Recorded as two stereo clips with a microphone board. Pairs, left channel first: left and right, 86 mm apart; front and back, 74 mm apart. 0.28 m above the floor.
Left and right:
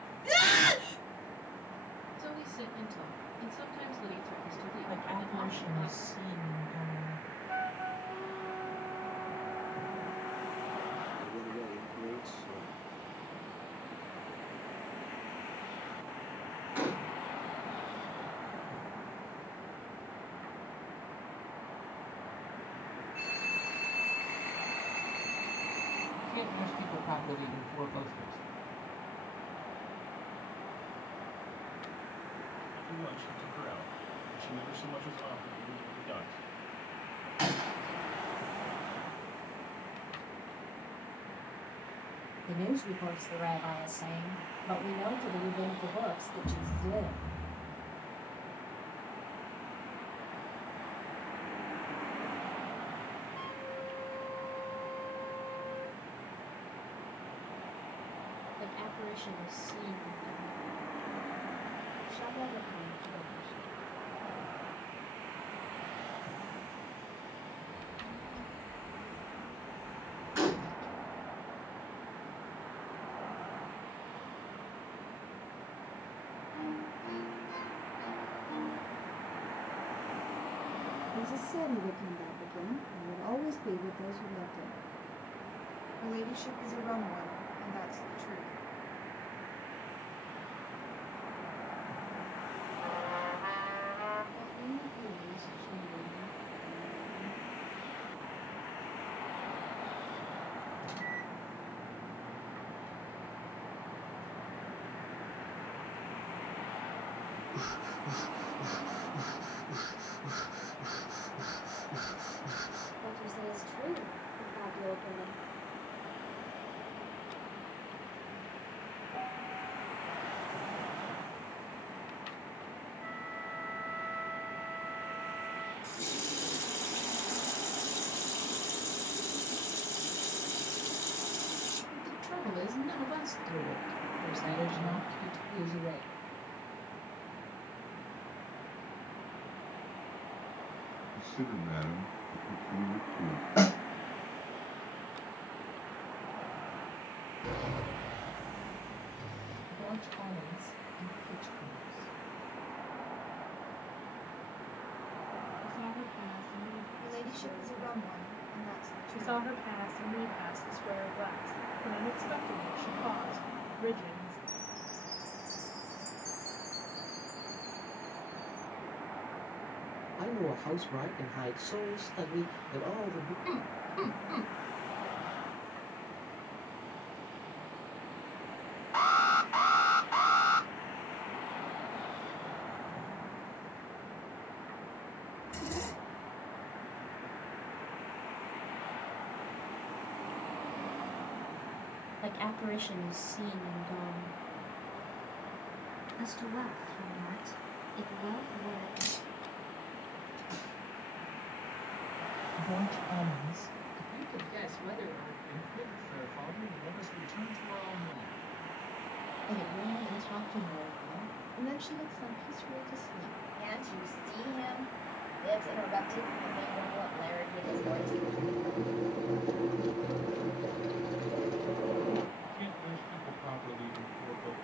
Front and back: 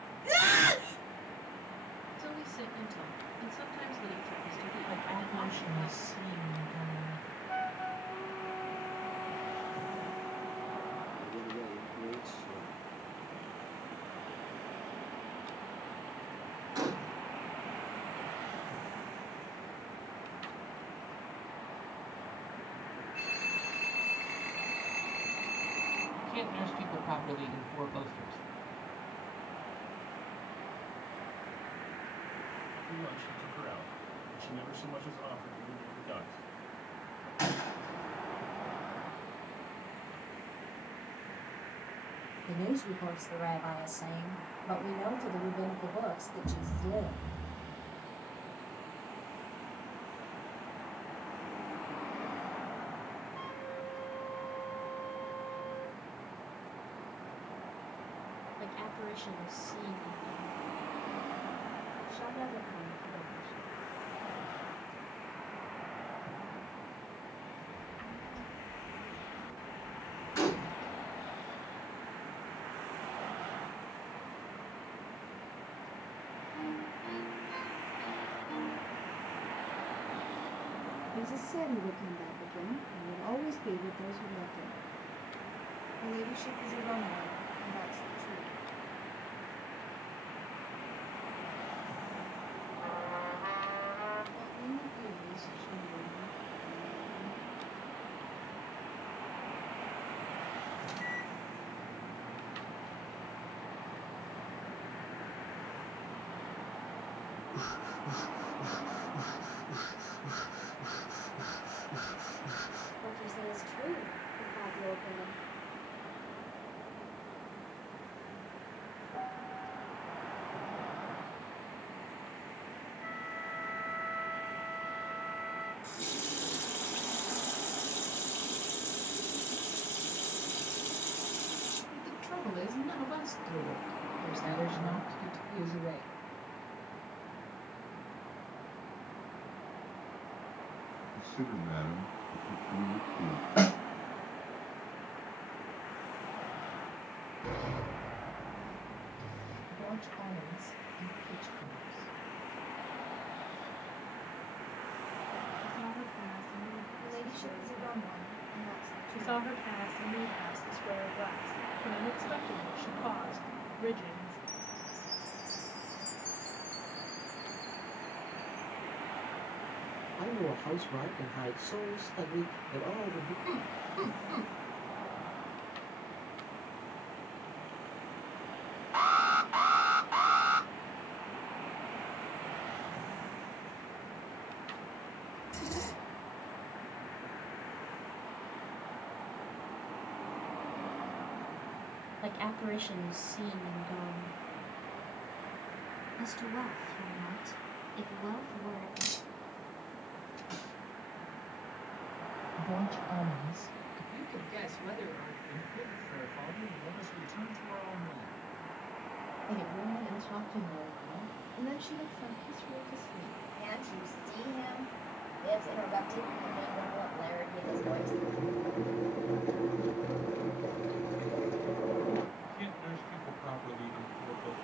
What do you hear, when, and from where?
0.2 s a scream: 165° left, 1.8 m
2.2 s a woman speaking: 95° right, 3 m
4.9 s a woman speaking: 140° right, 1.7 m
7.5 s a flute: 45° right, 1.2 m
11.2 s a man speaking: 80° right, 2.5 m
16.8 s a gunshot: 160° right, 0.9 m
23.1 s a phone ringing: 120° right, 1.1 m
26.2 s a man speaking: 90° left, 1.8 m
32.8 s a man speaking: 155° right, 1.6 m
37.4 s a gunshot: 35° right, 2.5 m
42.5 s a woman speaking: 30° right, 1.2 m
46.4 s a thud: 105° left, 0.6 m
53.4 s a flute: 15° left, 1.3 m
58.6 s a woman speaking: 80° right, 3 m
62.0 s a woman speaking: 70° right, 2.5 m
67.7 s a child speaking: 90° right, 3 m
70.3 s a gunshot: 40° right, 2.5 m
76.5 s a violin: 75° left, 1.5 m
81.1 s a woman speaking: 105° right, 1.9 m
86.0 s a woman speaking: 170° left, 1.7 m
92.8 s a trumpet: 135° right, 2.5 m
94.3 s a woman speaking: 85° left, 1.6 m
100.8 s a microwave: 110° right, 0.8 m
107.5 s breathing: 50° right, 1.9 m
113.0 s a woman speaking: 85° right, 3 m
119.1 s a piano: 65° right, 1.1 m
123.0 s a flute: 115° right, 0.7 m
125.8 s a running tap: 45° left, 0.9 m
131.9 s a woman speaking: 70° right, 3 m
134.4 s a woman speaking: 55° right, 1.5 m
141.2 s a man speaking: 35° left, 1.5 m
143.6 s a snare drum: 50° left, 0.7 m
147.4 s a sliding door: 70° right, 2 m
149.7 s a woman speaking: 50° right, 0.9 m
155.6 s a woman speaking: 80° right, 3 m
157.0 s a woman speaking: 155° left, 1.0 m
159.1 s a woman speaking: 60° right, 1.0 m
164.5 s a chime: 55° right, 1.3 m
170.2 s a woman speaking: 50° right, 1.9 m
173.4 s laughter: 165° right, 1.8 m
178.9 s an alarm: 135° left, 0.7 m
185.4 s a zipper: 35° left, 0.7 m
192.2 s a woman speaking: 135° left, 1.0 m
196.2 s a woman speaking: 95° right, 3 m
199.0 s dripping: 75° left, 1.1 m
200.5 s a snare drum: 85° right, 1.7 m
202.6 s a woman speaking: 55° left, 1.5 m
204.1 s a woman speaking: 90° right, 3.5 m
205.5 s a man speaking: 170° right, 2.5 m
209.5 s a woman speaking: 155° left, 1.0 m
213.6 s a woman speaking: 30° right, 1.3 m
217.6 s boiling: 55° right, 1.6 m
222.4 s a man speaking: 90° right, 3 m